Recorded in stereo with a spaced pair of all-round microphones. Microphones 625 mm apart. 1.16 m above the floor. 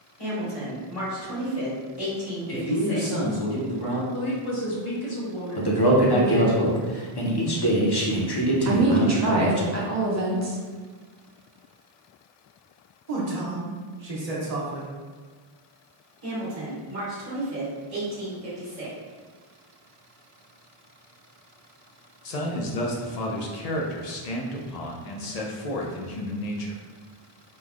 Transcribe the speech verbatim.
Hamilton, March twenty-fifth, eighteen fifty-six. If your sons will get the ground, Louis was as weak as a water. But the girl could not give up hope, and each day she entreated to I mean, he tried, at all events. Poor Tom, she said softly. Hamilton, March twenty-fifth, eighteen fifty-six. Son is thus the father's character stamped upon and set forth in human nature.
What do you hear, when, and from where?
0.2 s a woman speaking: 65° left (ahead or behind), 1.6 m
2.5 s a man speaking: 55° left (ahead or behind), 1.2 m
4.1 s a woman speaking: 55° left (ahead or behind), 0.7 m
5.6 s a man speaking: 40° left (ahead or behind), 0.6 m
8.7 s a woman speaking: 30° right (ahead or behind), 0.5 m
13.1 s a man speaking: 75° right (ahead or behind), 0.8 m
16.2 s a woman speaking: 65° right (ahead or behind), 1.0 m
22.2 s a man speaking: 80° left, 0.6 m